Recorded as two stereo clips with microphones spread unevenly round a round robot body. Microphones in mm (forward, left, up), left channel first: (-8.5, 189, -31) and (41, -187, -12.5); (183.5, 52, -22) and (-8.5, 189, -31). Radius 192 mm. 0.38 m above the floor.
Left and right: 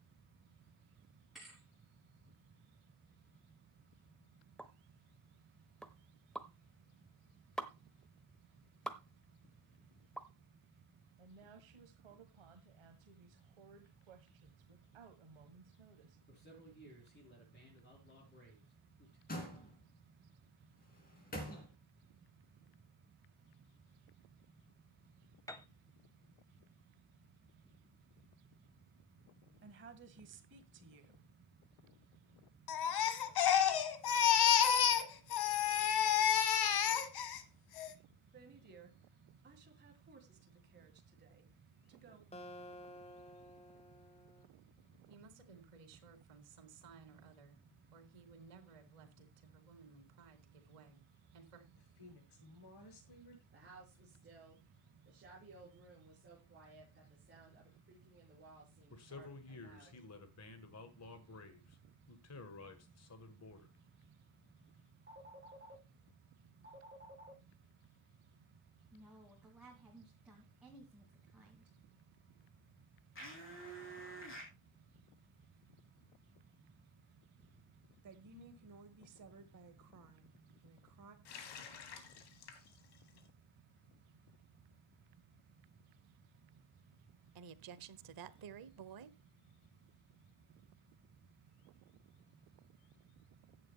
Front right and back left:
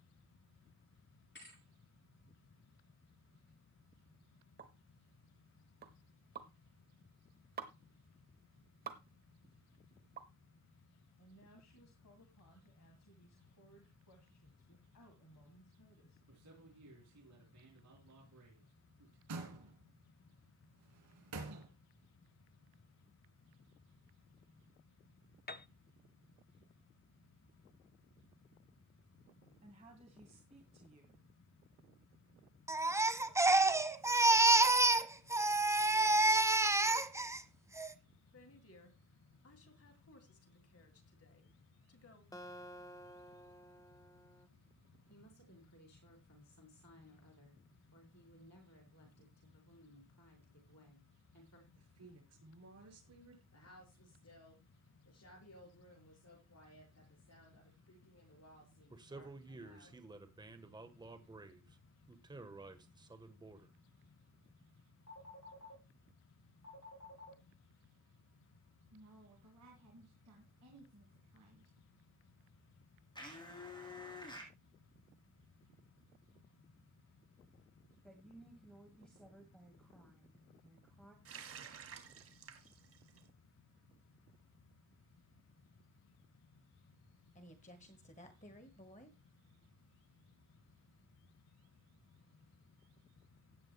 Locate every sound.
1.4 s a thud: 5° left, 10 m
4.6 s a pop: 175° right, 0.8 m
11.2 s a woman speaking: 70° right, 1.8 m
16.3 s a man speaking: 160° left, 3.5 m
19.3 s a door slam: 165° left, 3 m
25.5 s a piano: 15° left, 0.9 m
29.6 s a woman speaking: 145° right, 2 m
32.7 s a baby crying: 65° left, 1.4 m
38.3 s a woman speaking: 15° right, 3 m
42.3 s a guitar: 35° left, 1.3 m
45.1 s a woman speaking: 85° right, 4 m
51.8 s a woman speaking: 130° left, 6 m
53.5 s a woman speaking: 20° right, 5.5 m
58.9 s a man speaking: 85° left, 1.4 m
65.1 s a phone ringing: 15° right, 7 m
68.9 s a woman speaking: 170° right, 2.5 m
73.2 s a blender: 35° left, 6.5 m
78.0 s a woman speaking: 125° right, 1.8 m
81.2 s a running tap: 125° left, 2 m
87.3 s a woman speaking: 100° right, 1.1 m